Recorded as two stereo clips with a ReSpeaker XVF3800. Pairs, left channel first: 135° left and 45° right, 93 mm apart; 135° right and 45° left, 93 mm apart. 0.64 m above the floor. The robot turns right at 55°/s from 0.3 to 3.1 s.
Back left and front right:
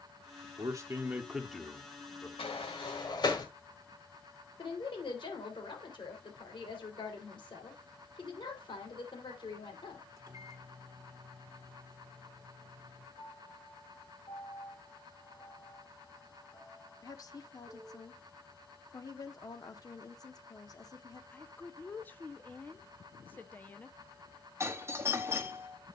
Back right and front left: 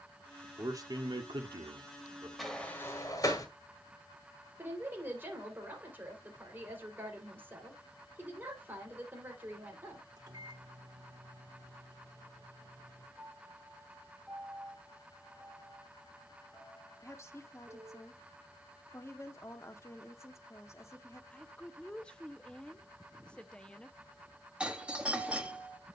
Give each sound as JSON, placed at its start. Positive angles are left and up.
{"t": 0.6, "sound": "a man speaking", "azimuth_deg": -10, "distance_m": 1.3}
{"t": 2.4, "sound": "a sliding door", "azimuth_deg": 135, "distance_m": 1.8}
{"t": 4.6, "sound": "a woman speaking", "azimuth_deg": 115, "distance_m": 3.0}
{"t": 10.2, "sound": "a microwave", "azimuth_deg": 0, "distance_m": 1.2}
{"t": 13.2, "sound": "a piano", "azimuth_deg": 130, "distance_m": 3.0}
{"t": 17.0, "sound": "a woman speaking", "azimuth_deg": 175, "distance_m": 1.1}
{"t": 21.3, "sound": "a woman speaking", "azimuth_deg": 165, "distance_m": 0.6}
{"t": 24.6, "sound": "a doorbell", "azimuth_deg": -25, "distance_m": 1.1}